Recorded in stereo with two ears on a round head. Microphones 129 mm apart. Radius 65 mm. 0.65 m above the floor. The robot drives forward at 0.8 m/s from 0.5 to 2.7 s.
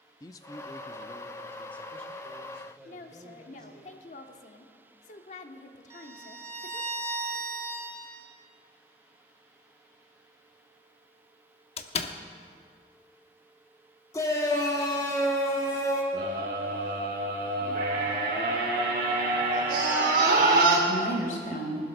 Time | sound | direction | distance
0.2 | a man speaking | 25° left (ahead or behind) | 0.5 m
2.9 | a woman speaking | 55° left (ahead or behind) | 1.1 m
5.9 | a violin | 20° right (ahead or behind) | 1.4 m
11.8 | a door slam | 45° left (ahead or behind) | 0.8 m
14.1 | a shout | 20° left (ahead or behind) | 1.8 m
16.1 | a scream | 55° right (ahead or behind) | 1.6 m
20.9 | a woman speaking | 60° left (ahead or behind) | 2.5 m